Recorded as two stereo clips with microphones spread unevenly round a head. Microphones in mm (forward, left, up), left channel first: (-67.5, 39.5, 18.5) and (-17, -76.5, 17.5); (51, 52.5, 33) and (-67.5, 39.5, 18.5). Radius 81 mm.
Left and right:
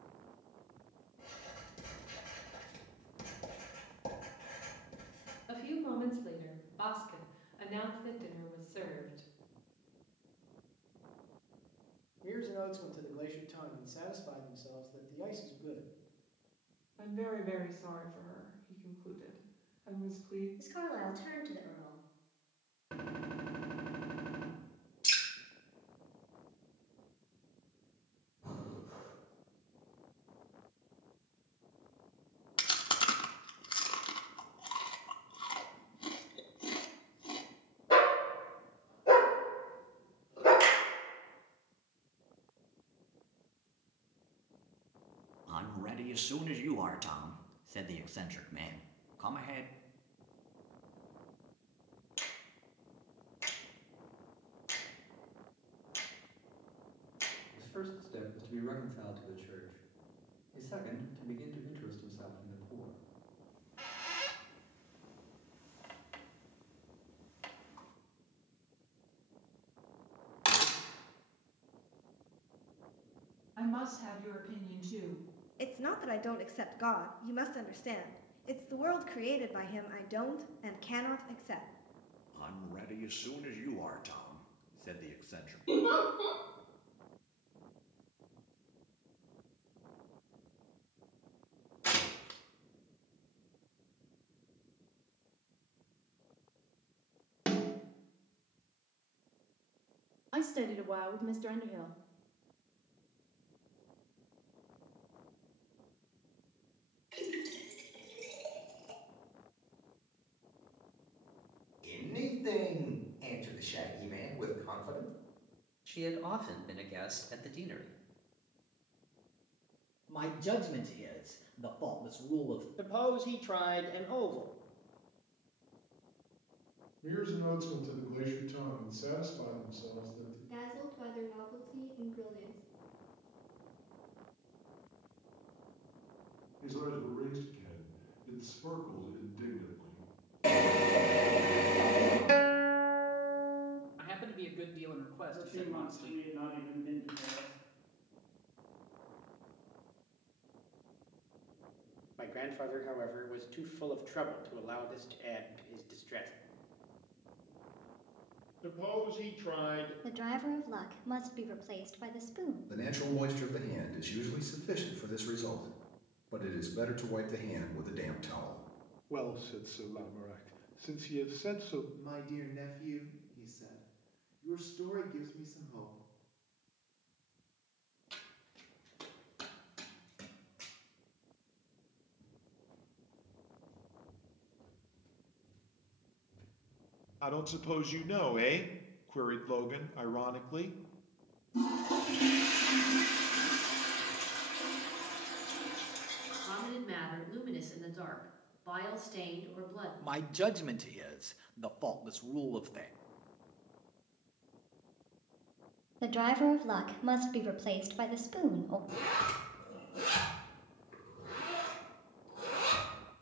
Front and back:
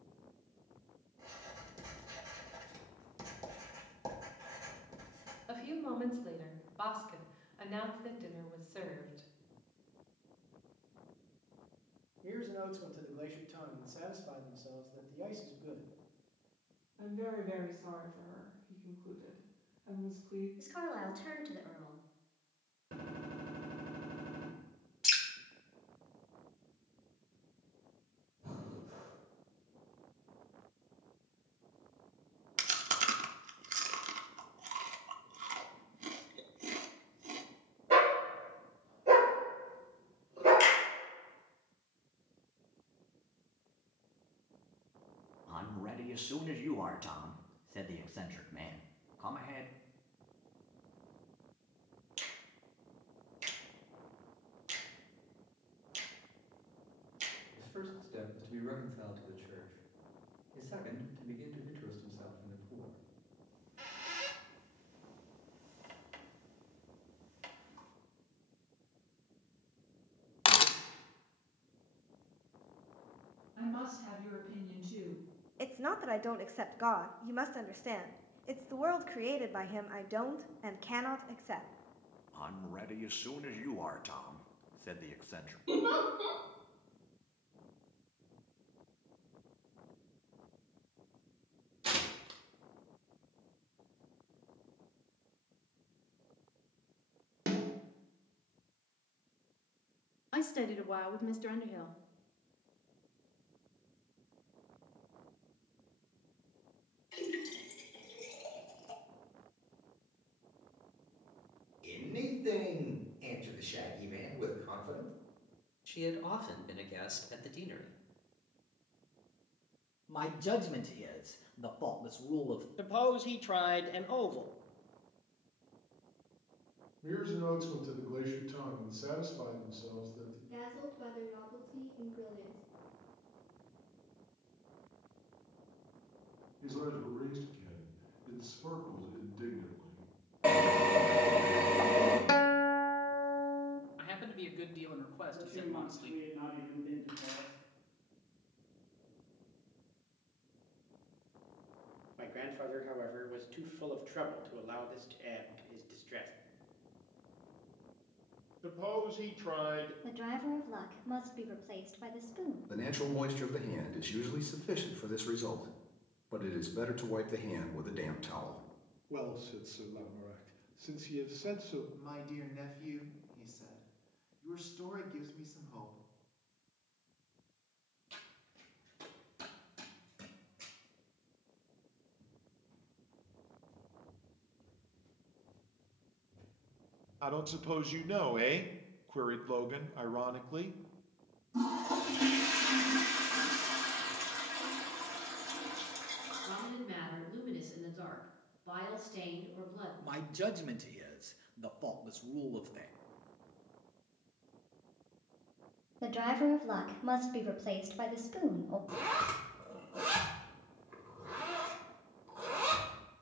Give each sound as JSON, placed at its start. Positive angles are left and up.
{"t": 1.2, "sound": "writing", "azimuth_deg": 125, "distance_m": 1.7}
{"t": 5.5, "sound": "a woman speaking", "azimuth_deg": 105, "distance_m": 2.5}
{"t": 12.2, "sound": "a man speaking", "azimuth_deg": 165, "distance_m": 1.5}
{"t": 17.0, "sound": "a woman speaking", "azimuth_deg": -160, "distance_m": 1.4}
{"t": 20.6, "sound": "a woman speaking", "azimuth_deg": 105, "distance_m": 2.5}
{"t": 22.9, "sound": "a gunshot", "azimuth_deg": -165, "distance_m": 2.5}
{"t": 25.0, "sound": "dripping", "azimuth_deg": 90, "distance_m": 1.7}
{"t": 28.4, "sound": "breathing", "azimuth_deg": 175, "distance_m": 2.5}
{"t": 32.6, "sound": "chewing", "azimuth_deg": 165, "distance_m": 0.6}
{"t": 37.9, "sound": "a dog barking", "azimuth_deg": 160, "distance_m": 3.5}
{"t": 40.6, "sound": "a clap", "azimuth_deg": -5, "distance_m": 0.8}
{"t": 45.5, "sound": "a man speaking", "azimuth_deg": -90, "distance_m": 0.7}
{"t": 52.2, "sound": "a finger snap", "azimuth_deg": 180, "distance_m": 0.8}
{"t": 57.5, "sound": "a man speaking", "azimuth_deg": 165, "distance_m": 3.0}
{"t": 63.5, "sound": "a squeak", "azimuth_deg": -175, "distance_m": 1.0}
{"t": 70.5, "sound": "a camera shutter", "azimuth_deg": 55, "distance_m": 0.5}
{"t": 73.6, "sound": "a woman speaking", "azimuth_deg": -155, "distance_m": 2.5}
{"t": 75.6, "sound": "a woman speaking", "azimuth_deg": 110, "distance_m": 0.6}
{"t": 82.3, "sound": "a man speaking", "azimuth_deg": 75, "distance_m": 0.7}
{"t": 85.7, "sound": "a giggle", "azimuth_deg": 150, "distance_m": 3.5}
{"t": 91.8, "sound": "tearing paper", "azimuth_deg": 175, "distance_m": 0.9}
{"t": 97.5, "sound": "a snare drum", "azimuth_deg": -170, "distance_m": 1.1}
{"t": 100.3, "sound": "a woman speaking", "azimuth_deg": 5, "distance_m": 0.7}
{"t": 107.1, "sound": "a splash", "azimuth_deg": 25, "distance_m": 1.2}
{"t": 111.8, "sound": "a man speaking", "azimuth_deg": 180, "distance_m": 3.5}
{"t": 115.9, "sound": "a man speaking", "azimuth_deg": 20, "distance_m": 1.3}
{"t": 120.1, "sound": "a man speaking", "azimuth_deg": 55, "distance_m": 0.7}
{"t": 122.8, "sound": "a man speaking", "azimuth_deg": 45, "distance_m": 0.7}
{"t": 127.0, "sound": "a man speaking", "azimuth_deg": 135, "distance_m": 3.5}
{"t": 130.5, "sound": "a woman speaking", "azimuth_deg": -160, "distance_m": 2.5}
{"t": 136.6, "sound": "a man speaking", "azimuth_deg": 140, "distance_m": 3.0}
{"t": 140.4, "sound": "a drill", "azimuth_deg": 110, "distance_m": 1.7}
{"t": 142.3, "sound": "a guitar", "azimuth_deg": 65, "distance_m": 0.7}
{"t": 144.0, "sound": "a man speaking", "azimuth_deg": 40, "distance_m": 0.9}
{"t": 145.3, "sound": "a man speaking", "azimuth_deg": 170, "distance_m": 3.5}
{"t": 147.1, "sound": "a pop", "azimuth_deg": -175, "distance_m": 3.5}
{"t": 152.2, "sound": "a man speaking", "azimuth_deg": 175, "distance_m": 1.2}
{"t": 158.6, "sound": "a man speaking", "azimuth_deg": 125, "distance_m": 1.1}
{"t": 160.0, "sound": "a woman speaking", "azimuth_deg": -105, "distance_m": 0.6}
{"t": 162.7, "sound": "a man speaking", "azimuth_deg": 80, "distance_m": 1.6}
{"t": 169.1, "sound": "a man speaking", "azimuth_deg": -170, "distance_m": 1.1}
{"t": 171.9, "sound": "a man speaking", "azimuth_deg": 95, "distance_m": 3.5}
{"t": 178.1, "sound": "footsteps", "azimuth_deg": -160, "distance_m": 2.0}
{"t": 182.2, "sound": "a cupboard door", "azimuth_deg": 165, "distance_m": 1.8}
{"t": 187.2, "sound": "a man speaking", "azimuth_deg": 145, "distance_m": 0.5}
{"t": 191.5, "sound": "a toilet flushing", "azimuth_deg": 120, "distance_m": 1.3}
{"t": 196.4, "sound": "a woman speaking", "azimuth_deg": -155, "distance_m": 3.5}
{"t": 200.0, "sound": "a man speaking", "azimuth_deg": -150, "distance_m": 0.5}
{"t": 206.0, "sound": "a woman speaking", "azimuth_deg": -105, "distance_m": 0.8}
{"t": 208.9, "sound": "a zipper", "azimuth_deg": 110, "distance_m": 1.9}